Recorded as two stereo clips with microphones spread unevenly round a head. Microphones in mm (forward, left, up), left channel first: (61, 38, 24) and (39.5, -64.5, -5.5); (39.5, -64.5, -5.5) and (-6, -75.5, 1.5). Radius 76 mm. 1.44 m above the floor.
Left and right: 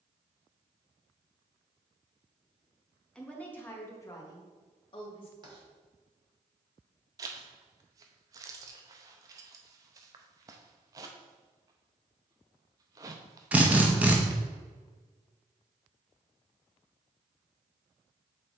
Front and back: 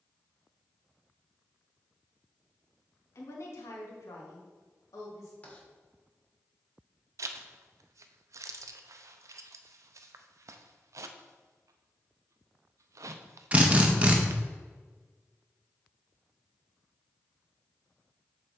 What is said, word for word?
And when they tired of driving, old Miss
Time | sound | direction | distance
3.1 | a woman speaking | 5° right | 2.5 m
5.4 | writing | 50° right | 3 m
7.2 | a zipper | 160° right | 0.5 m
13.5 | a drill | 165° left | 0.7 m